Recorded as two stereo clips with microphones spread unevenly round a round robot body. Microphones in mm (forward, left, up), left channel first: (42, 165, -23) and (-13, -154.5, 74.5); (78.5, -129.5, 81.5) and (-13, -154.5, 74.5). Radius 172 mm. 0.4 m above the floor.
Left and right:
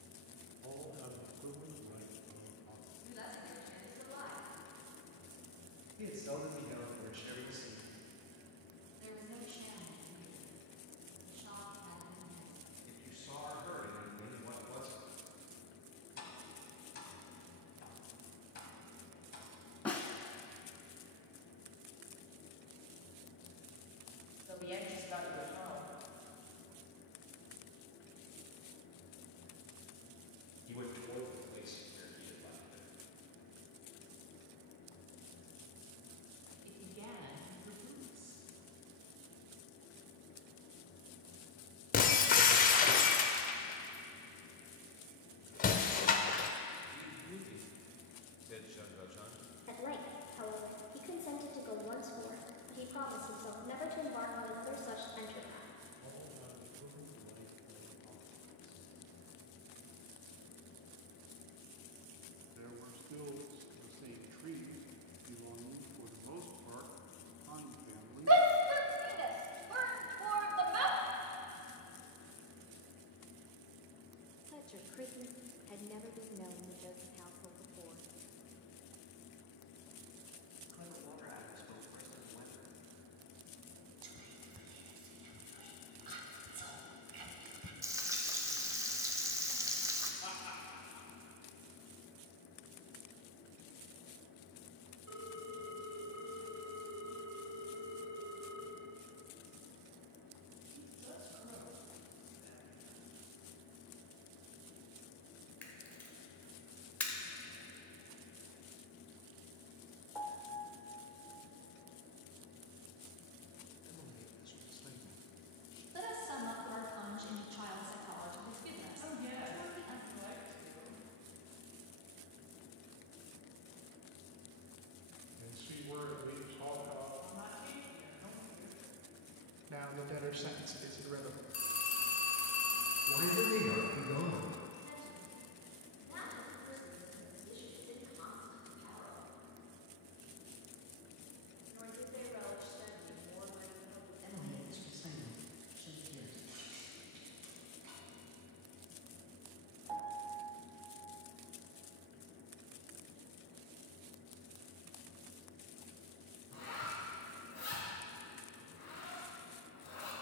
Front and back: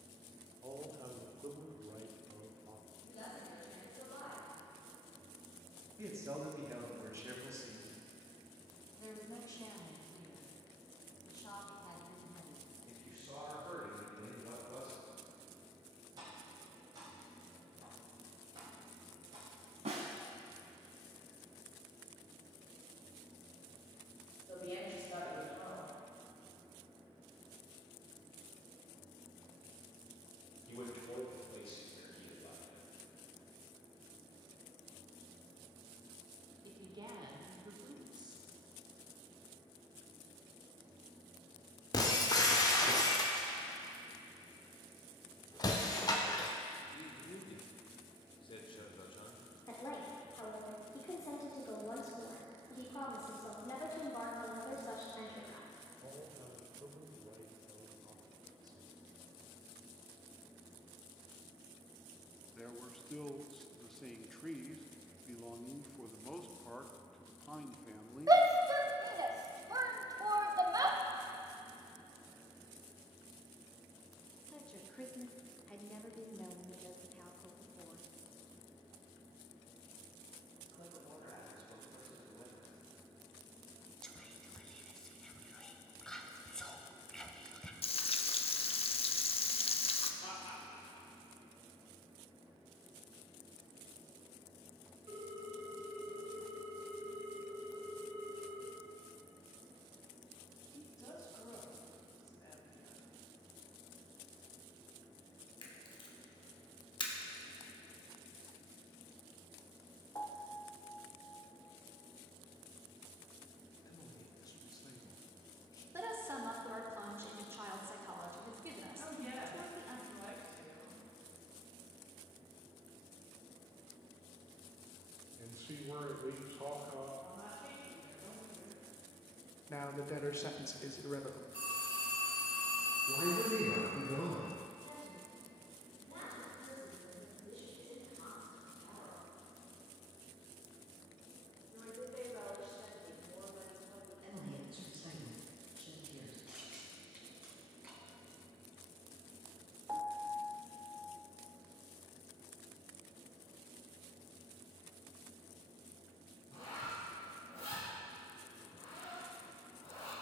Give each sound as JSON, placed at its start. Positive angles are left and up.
{"t": 0.6, "sound": "a man speaking", "azimuth_deg": -135, "distance_m": 1.2}
{"t": 3.0, "sound": "a woman speaking", "azimuth_deg": 25, "distance_m": 2.0}
{"t": 6.0, "sound": "a man speaking", "azimuth_deg": -105, "distance_m": 2.5}
{"t": 9.0, "sound": "a woman speaking", "azimuth_deg": -40, "distance_m": 2.5}
{"t": 12.8, "sound": "a man speaking", "azimuth_deg": 145, "distance_m": 2.0}
{"t": 16.2, "sound": "tapping", "azimuth_deg": 140, "distance_m": 1.1}
{"t": 19.9, "sound": "a snare drum", "azimuth_deg": 170, "distance_m": 0.6}
{"t": 24.5, "sound": "a woman speaking", "azimuth_deg": 70, "distance_m": 3.0}
{"t": 30.7, "sound": "a man speaking", "azimuth_deg": 15, "distance_m": 3.0}
{"t": 36.6, "sound": "a woman speaking", "azimuth_deg": -150, "distance_m": 1.7}
{"t": 41.9, "sound": "breaking glass", "azimuth_deg": 50, "distance_m": 0.7}
{"t": 46.9, "sound": "a man speaking", "azimuth_deg": 5, "distance_m": 1.3}
{"t": 49.7, "sound": "a woman speaking", "azimuth_deg": 60, "distance_m": 0.9}
{"t": 56.0, "sound": "a man speaking", "azimuth_deg": -130, "distance_m": 1.8}
{"t": 62.5, "sound": "a man speaking", "azimuth_deg": -75, "distance_m": 0.8}
{"t": 68.3, "sound": "a shout", "azimuth_deg": -150, "distance_m": 0.9}
{"t": 74.4, "sound": "a woman speaking", "azimuth_deg": 90, "distance_m": 0.8}
{"t": 80.7, "sound": "a man speaking", "azimuth_deg": 70, "distance_m": 2.0}
{"t": 84.0, "sound": "whispering", "azimuth_deg": -70, "distance_m": 1.4}
{"t": 87.8, "sound": "frying", "azimuth_deg": -15, "distance_m": 0.6}
{"t": 90.2, "sound": "laughter", "azimuth_deg": 20, "distance_m": 2.0}
{"t": 95.1, "sound": "a ringtone", "azimuth_deg": 135, "distance_m": 1.7}
{"t": 100.7, "sound": "a woman speaking", "azimuth_deg": -40, "distance_m": 3.5}
{"t": 105.6, "sound": "a camera shutter", "azimuth_deg": 15, "distance_m": 1.2}
{"t": 110.2, "sound": "a piano", "azimuth_deg": 15, "distance_m": 1.1}
{"t": 113.8, "sound": "a man speaking", "azimuth_deg": 40, "distance_m": 1.0}
{"t": 115.9, "sound": "a woman speaking", "azimuth_deg": -110, "distance_m": 1.9}
{"t": 119.0, "sound": "a woman speaking", "azimuth_deg": -70, "distance_m": 3.5}
{"t": 125.4, "sound": "a man speaking", "azimuth_deg": -115, "distance_m": 1.2}
{"t": 127.2, "sound": "a woman speaking", "azimuth_deg": 90, "distance_m": 2.0}
{"t": 129.7, "sound": "a man speaking", "azimuth_deg": -50, "distance_m": 1.2}
{"t": 131.5, "sound": "a phone ringing", "azimuth_deg": 75, "distance_m": 3.0}
{"t": 133.1, "sound": "a man speaking", "azimuth_deg": 85, "distance_m": 1.6}
{"t": 134.8, "sound": "a woman speaking", "azimuth_deg": 45, "distance_m": 4.0}
{"t": 141.7, "sound": "a woman speaking", "azimuth_deg": 120, "distance_m": 2.0}
{"t": 144.2, "sound": "a man speaking", "azimuth_deg": 170, "distance_m": 2.5}
{"t": 146.5, "sound": "crushing", "azimuth_deg": -85, "distance_m": 3.5}
{"t": 149.9, "sound": "a piano", "azimuth_deg": -100, "distance_m": 1.5}
{"t": 156.5, "sound": "a zipper", "azimuth_deg": 30, "distance_m": 3.0}